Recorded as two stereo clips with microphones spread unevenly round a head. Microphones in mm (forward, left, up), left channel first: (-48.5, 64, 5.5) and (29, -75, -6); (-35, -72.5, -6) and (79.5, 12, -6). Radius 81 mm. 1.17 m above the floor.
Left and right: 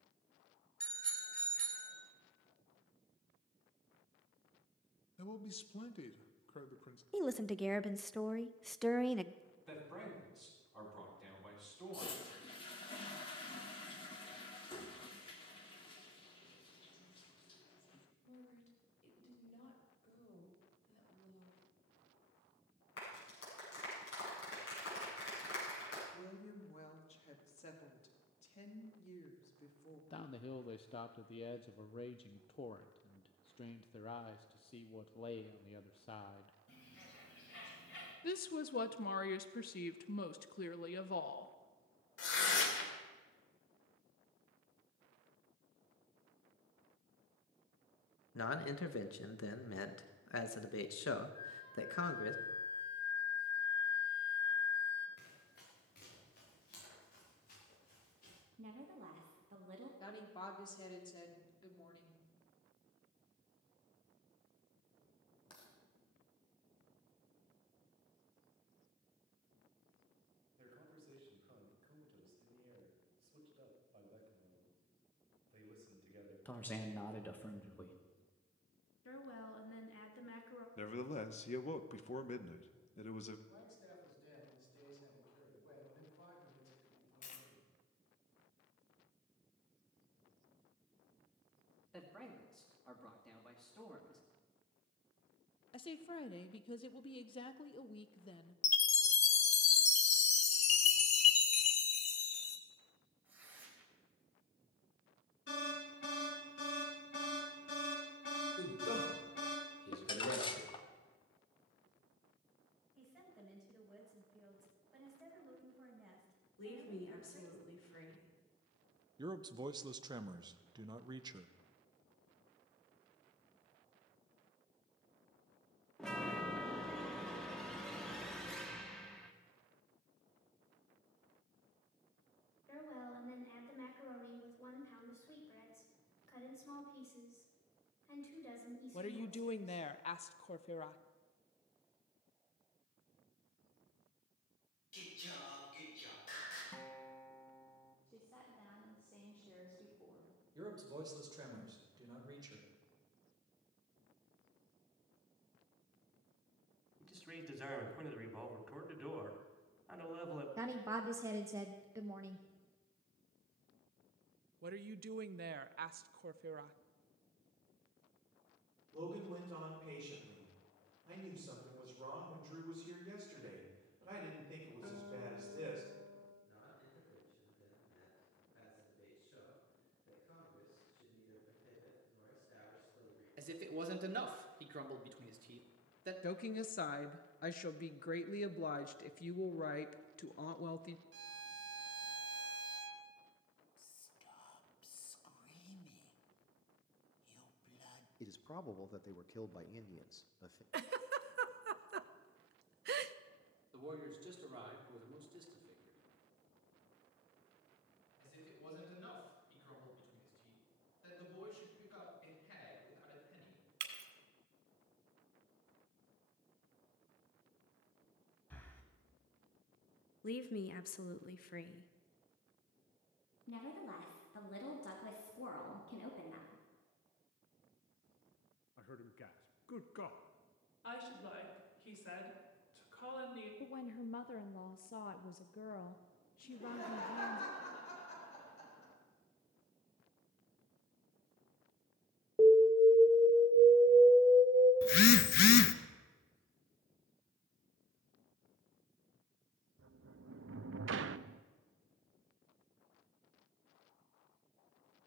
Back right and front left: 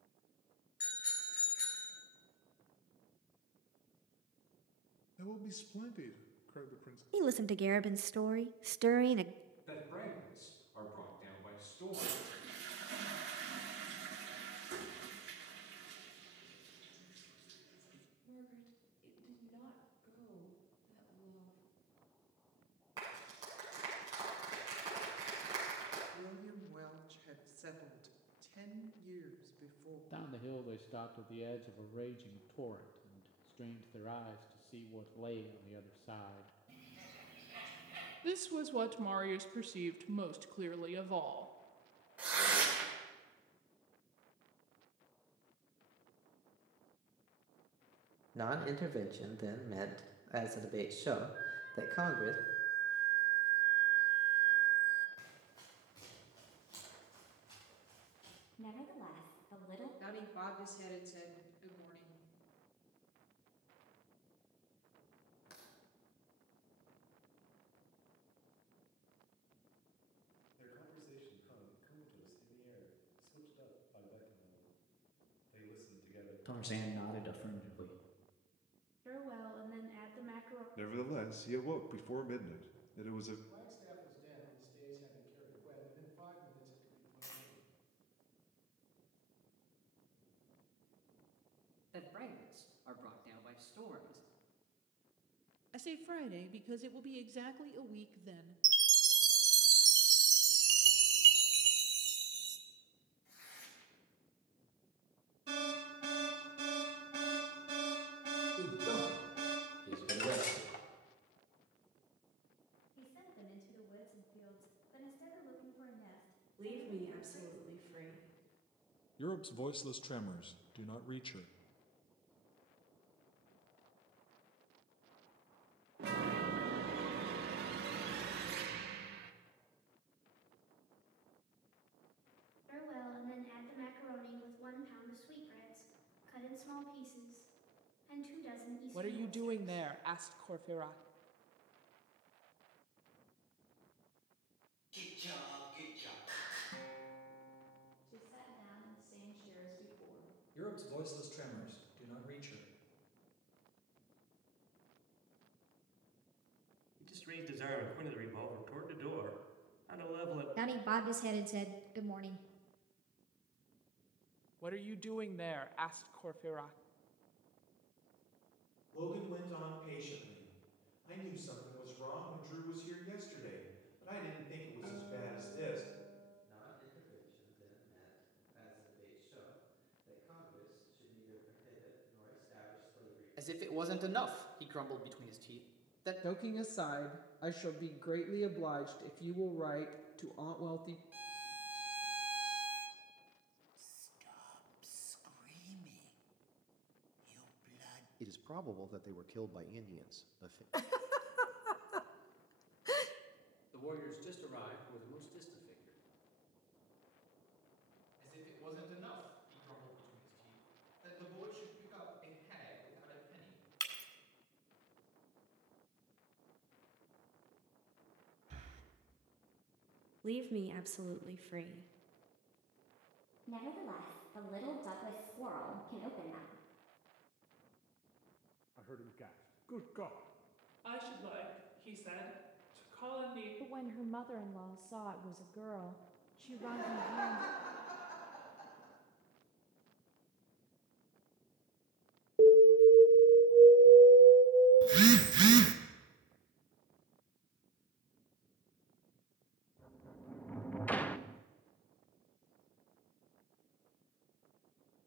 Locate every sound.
0.8 s a bicycle bell: 155° right, 4 m
5.2 s a man speaking: 175° left, 0.9 m
7.1 s a woman speaking: 30° left, 0.5 m
9.7 s a man speaking: 150° right, 9.5 m
11.9 s a toilet flushing: 60° left, 1.9 m
18.2 s a woman speaking: 170° left, 4.5 m
23.0 s a clap: 105° left, 7 m
26.1 s a woman speaking: 65° left, 2 m
30.1 s a man speaking: 170° left, 0.5 m
36.7 s a bird: 110° left, 8 m
38.2 s a woman speaking: 85° left, 0.7 m
42.2 s tearing paper: 120° left, 2.5 m
48.4 s a man speaking: 110° left, 0.9 m
51.4 s a flute: 60° left, 1.4 m
55.2 s running footsteps: 145° left, 6.5 m; by 58.4 s 155° left, 10.5 m
58.6 s a woman speaking: 105° right, 2.5 m
60.0 s a woman speaking: 175° right, 2.5 m
65.5 s writing: straight behind, 3.5 m
70.6 s a man speaking: 115° right, 7 m
76.5 s a man speaking: 160° right, 1.4 m
79.0 s a woman speaking: 115° left, 2.5 m
80.8 s a man speaking: 170° left, 1.1 m
83.5 s a man speaking: 110° left, 9.5 m
87.2 s a dropped coin: 150° left, 1.7 m
91.9 s a man speaking: 30° left, 2 m
95.7 s a woman speaking: 65° left, 0.8 m
98.6 s a chime: 95° left, 1.3 m
103.2 s tearing paper: 140° right, 3.5 m
105.5 s an alarm: 100° left, 5 m
108.6 s a man speaking: 145° left, 5 m
109.9 s crumpling: straight behind, 1.2 m
113.0 s a woman speaking: 150° right, 8.5 m
116.6 s a woman speaking: 100° left, 4.5 m
119.2 s a man speaking: 110° right, 0.8 m
126.0 s a chime: 35° left, 1.5 m
132.7 s a woman speaking: 165° right, 5.5 m
138.9 s a woman speaking: 80° left, 0.6 m
144.9 s singing: 160° left, 5.5 m
146.7 s a guitar: 160° right, 1.3 m
148.1 s a woman speaking: 160° right, 3 m
150.6 s a man speaking: 130° right, 3.5 m
157.0 s a man speaking: 30° left, 3 m
160.6 s a woman speaking: 10° left, 0.9 m
164.6 s a woman speaking: 65° right, 0.6 m
168.9 s a man speaking: 125° right, 5.5 m
174.8 s a guitar: 175° right, 5.5 m
176.4 s a man speaking: 120° left, 7 m
183.4 s a man speaking: 25° right, 1.5 m
186.2 s a woman speaking: 155° left, 0.8 m
191.1 s a violin: 40° right, 1.3 m
193.8 s whispering: 60° left, 1.0 m
198.2 s a man speaking: 65° left, 0.6 m
200.7 s a giggle: 80° right, 0.6 m
203.7 s a man speaking: 120° right, 3.5 m
208.2 s a man speaking: 110° left, 10 m
213.8 s breaking glass: 80° right, 2 m
218.5 s breathing: 45° left, 1.3 m
220.2 s a woman speaking: 85° left, 0.7 m
223.5 s a woman speaking: 145° left, 2.5 m
228.8 s a man speaking: 140° left, 0.6 m
230.8 s a woman speaking: 95° left, 4.5 m
233.6 s a woman speaking: 130° left, 0.6 m
236.4 s laughter: 170° left, 3.5 m
242.4 s an alarm: 20° left, 2.5 m
244.8 s a phone buzzing: 100° left, 0.5 m
249.8 s a sliding door: 65° right, 0.6 m